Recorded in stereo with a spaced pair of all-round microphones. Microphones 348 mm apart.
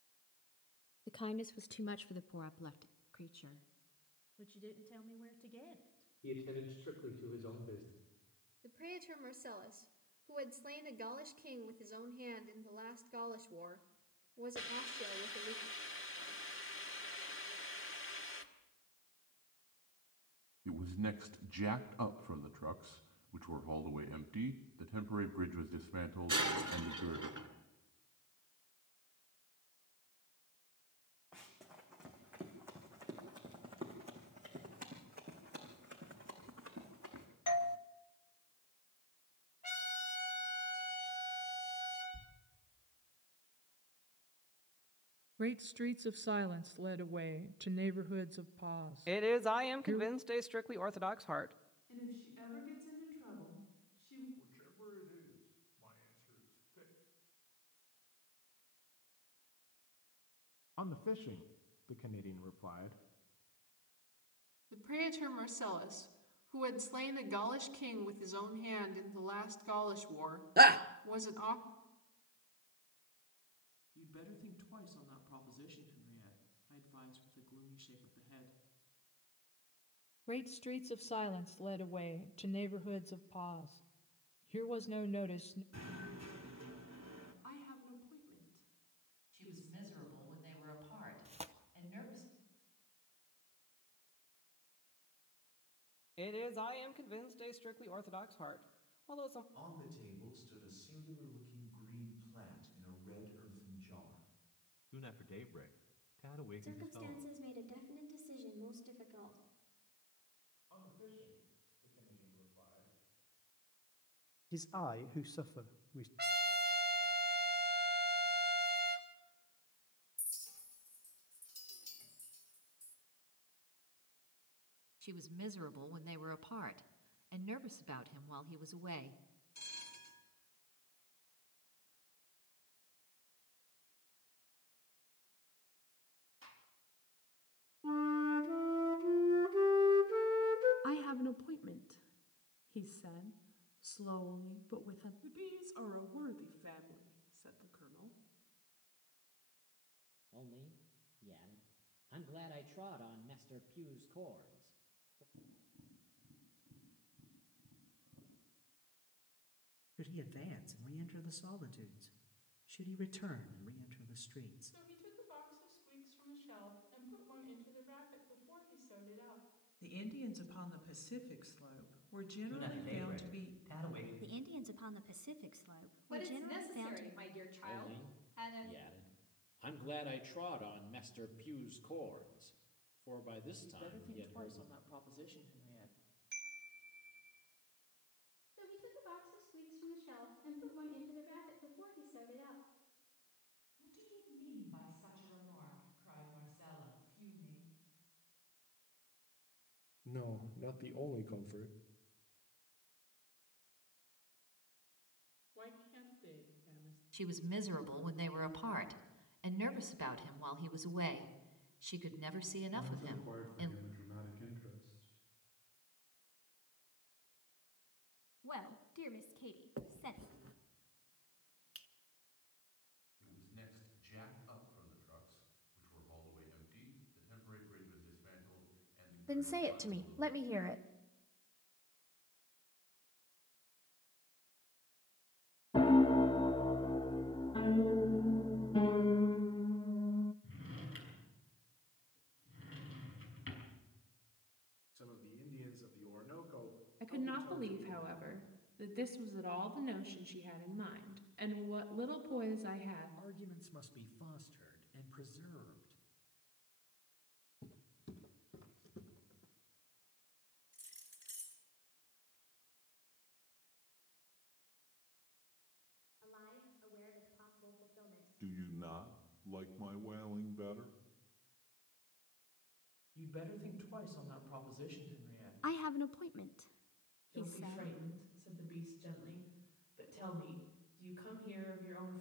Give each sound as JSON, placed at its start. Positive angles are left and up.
{"t": 1.1, "sound": "a woman speaking", "side_deg": 10, "distance_m": 0.7}
{"t": 4.4, "sound": "a woman speaking", "side_deg": 5, "distance_m": 1.8}
{"t": 6.2, "sound": "a man speaking", "side_deg": 65, "distance_m": 3.5}
{"t": 8.6, "sound": "a woman speaking", "side_deg": -25, "distance_m": 0.9}
{"t": 14.6, "sound": "a hiss", "side_deg": 40, "distance_m": 1.5}
{"t": 20.6, "sound": "a man speaking", "side_deg": -85, "distance_m": 1.0}
{"t": 26.3, "sound": "breaking glass", "side_deg": -65, "distance_m": 3.0}
{"t": 31.3, "sound": "running footsteps", "side_deg": 5, "distance_m": 4.5}
{"t": 37.5, "sound": "a doorbell", "side_deg": 65, "distance_m": 1.0}
{"t": 39.6, "sound": "a trumpet", "side_deg": 25, "distance_m": 6.5}
{"t": 42.1, "sound": "a thud", "side_deg": -25, "distance_m": 1.4}
{"t": 45.4, "sound": "a woman speaking", "side_deg": -35, "distance_m": 0.6}
{"t": 49.1, "sound": "a man speaking", "side_deg": 0, "distance_m": 0.6}
{"t": 51.9, "sound": "a woman speaking", "side_deg": 80, "distance_m": 7.0}
{"t": 54.4, "sound": "a man speaking", "side_deg": 75, "distance_m": 7.5}
{"t": 60.8, "sound": "a man speaking", "side_deg": 75, "distance_m": 0.9}
{"t": 64.7, "sound": "a woman speaking", "side_deg": -65, "distance_m": 1.9}
{"t": 70.6, "sound": "a shout", "side_deg": -30, "distance_m": 0.9}
{"t": 74.0, "sound": "a woman speaking", "side_deg": 55, "distance_m": 4.0}
{"t": 80.3, "sound": "a woman speaking", "side_deg": 20, "distance_m": 0.9}
{"t": 85.7, "sound": "knocking", "side_deg": -55, "distance_m": 3.0}
{"t": 87.4, "sound": "a woman speaking", "side_deg": 65, "distance_m": 4.0}
{"t": 89.3, "sound": "a woman speaking", "side_deg": 75, "distance_m": 9.0}
{"t": 91.2, "sound": "tearing paper", "side_deg": -20, "distance_m": 0.8}
{"t": 96.2, "sound": "a man speaking", "side_deg": 15, "distance_m": 1.2}
{"t": 99.5, "sound": "a man speaking", "side_deg": 45, "distance_m": 8.0}
{"t": 104.9, "sound": "a man speaking", "side_deg": 65, "distance_m": 1.2}
{"t": 106.6, "sound": "a woman speaking", "side_deg": -25, "distance_m": 5.0}
{"t": 110.7, "sound": "a man speaking", "side_deg": 85, "distance_m": 7.0}
{"t": 114.5, "sound": "a man speaking", "side_deg": 10, "distance_m": 1.1}
{"t": 116.2, "sound": "a trumpet", "side_deg": -30, "distance_m": 1.7}
{"t": 120.2, "sound": "a clink", "side_deg": 50, "distance_m": 2.5}
{"t": 125.0, "sound": "a woman speaking", "side_deg": -55, "distance_m": 1.0}
{"t": 129.6, "sound": "a bell", "side_deg": 55, "distance_m": 2.0}
{"t": 136.4, "sound": "a gunshot", "side_deg": -40, "distance_m": 3.5}
{"t": 137.8, "sound": "a flute", "side_deg": -15, "distance_m": 2.5}
{"t": 140.8, "sound": "a woman speaking", "side_deg": 45, "distance_m": 1.0}
{"t": 145.2, "sound": "a woman speaking", "side_deg": -50, "distance_m": 2.5}
{"t": 150.3, "sound": "a man speaking", "side_deg": -20, "distance_m": 1.4}
{"t": 155.3, "sound": "tapping", "side_deg": -55, "distance_m": 3.5}
{"t": 160.0, "sound": "a man speaking", "side_deg": 40, "distance_m": 2.0}
{"t": 164.7, "sound": "a woman speaking", "side_deg": 85, "distance_m": 7.5}
{"t": 169.8, "sound": "a woman speaking", "side_deg": 55, "distance_m": 3.0}
{"t": 172.5, "sound": "a man speaking", "side_deg": 70, "distance_m": 8.5}
{"t": 174.2, "sound": "a woman speaking", "side_deg": -60, "distance_m": 1.2}
{"t": 176.1, "sound": "a woman speaking", "side_deg": 65, "distance_m": 3.5}
{"t": 177.6, "sound": "a man speaking", "side_deg": 25, "distance_m": 2.5}
{"t": 183.6, "sound": "a woman speaking", "side_deg": 15, "distance_m": 3.5}
{"t": 186.3, "sound": "a chime", "side_deg": -30, "distance_m": 5.0}
{"t": 188.6, "sound": "a woman speaking", "side_deg": 55, "distance_m": 4.5}
{"t": 193.8, "sound": "a woman speaking", "side_deg": 80, "distance_m": 7.0}
{"t": 200.1, "sound": "a man speaking", "side_deg": 30, "distance_m": 1.8}
{"t": 205.6, "sound": "a woman speaking", "side_deg": 40, "distance_m": 4.5}
{"t": 207.1, "sound": "a woman speaking", "side_deg": -70, "distance_m": 1.9}
{"t": 212.7, "sound": "a man speaking", "side_deg": 45, "distance_m": 4.5}
{"t": 218.4, "sound": "a woman speaking", "side_deg": 65, "distance_m": 1.4}
{"t": 219.8, "sound": "a finger snap", "side_deg": -45, "distance_m": 1.1}
{"t": 223.2, "sound": "a man speaking", "side_deg": 80, "distance_m": 8.5}
{"t": 229.3, "sound": "a woman speaking", "side_deg": -10, "distance_m": 1.1}
{"t": 235.7, "sound": "a piano", "side_deg": 15, "distance_m": 0.6}
{"t": 240.4, "sound": "a drawer", "side_deg": 40, "distance_m": 5.0}
{"t": 244.9, "sound": "a man speaking", "side_deg": 55, "distance_m": 4.5}
{"t": 247.0, "sound": "a woman speaking", "side_deg": -30, "distance_m": 3.0}
{"t": 253.2, "sound": "a man speaking", "side_deg": 45, "distance_m": 2.0}
{"t": 257.6, "sound": "footsteps", "side_deg": 30, "distance_m": 2.0}
{"t": 260.7, "sound": "keys jangling", "side_deg": -45, "distance_m": 4.5}
{"t": 266.2, "sound": "a woman speaking", "side_deg": 70, "distance_m": 5.5}
{"t": 268.4, "sound": "a man speaking", "side_deg": -10, "distance_m": 2.0}
{"t": 273.1, "sound": "a woman speaking", "side_deg": 55, "distance_m": 7.0}
{"t": 275.6, "sound": "a woman speaking", "side_deg": 60, "distance_m": 0.7}
{"t": 277.3, "sound": "a woman speaking", "side_deg": 30, "distance_m": 8.0}